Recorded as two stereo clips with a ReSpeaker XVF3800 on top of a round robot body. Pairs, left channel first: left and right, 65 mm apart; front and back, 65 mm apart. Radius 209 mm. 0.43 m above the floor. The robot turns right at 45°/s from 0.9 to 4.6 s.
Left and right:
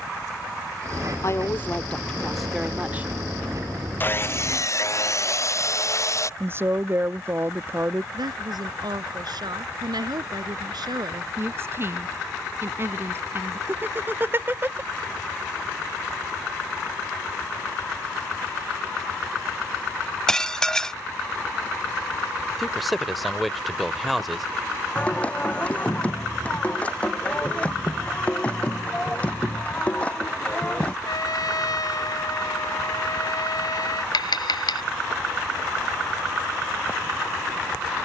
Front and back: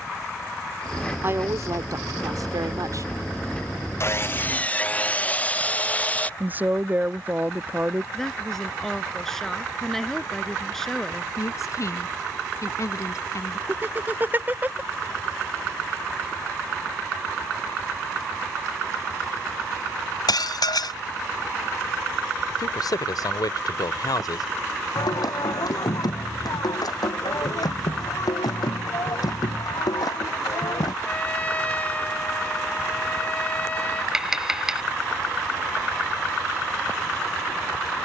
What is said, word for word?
I always liked Doctor Faust very much. And so therewithal departed. That was an awful shot, and I hope I didn't show it, he exclaimed, in evident pain. Too precipitous on which to build houses.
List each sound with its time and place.
1.2 s a woman speaking: 130° left; by 3.1 s 145° right
4.0 s sawing: 35° left; by 6.3 s 60° left
6.4 s a woman speaking: 130° right
8.1 s a woman speaking: 85° right
11.4 s a woman speaking: 40° right
13.7 s laughter: 130° right
20.3 s dishes clattering: 10° left
22.6 s a man speaking: straight ahead
24.9 s singing: 20° left
31.1 s a trumpet: 70° left
34.1 s tapping: 95° left